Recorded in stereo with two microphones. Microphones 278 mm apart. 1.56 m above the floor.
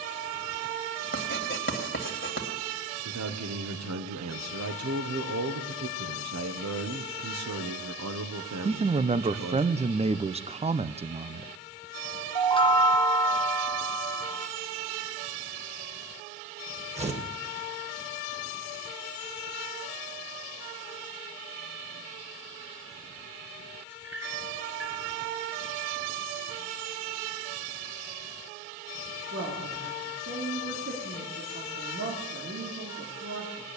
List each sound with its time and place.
1.1 s writing: 45° left (ahead or behind), 1.8 m
3.0 s a man speaking: 80° right, 1.3 m
8.7 s a man speaking: 20° right (ahead or behind), 0.7 m
12.3 s a chime: 20° left (ahead or behind), 0.8 m
17.0 s tearing paper: 25° right (ahead or behind), 1.7 m
23.9 s a clink: 55° right (ahead or behind), 5 m
29.3 s a woman speaking: 55° right (ahead or behind), 3 m